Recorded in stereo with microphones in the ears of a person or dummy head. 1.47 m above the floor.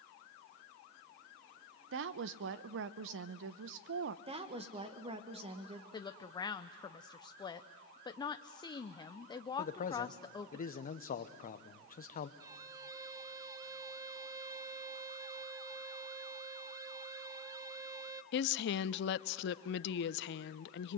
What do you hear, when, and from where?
1.9 s a woman speaking: 70° right (ahead or behind), 0.8 m
4.3 s a woman speaking: 35° right (ahead or behind), 1.5 m
5.9 s a woman speaking: 20° left (ahead or behind), 0.5 m
9.6 s a man speaking: 40° left (ahead or behind), 0.8 m
12.4 s a violin: 15° right (ahead or behind), 0.7 m
18.3 s a woman speaking: 65° left (ahead or behind), 0.6 m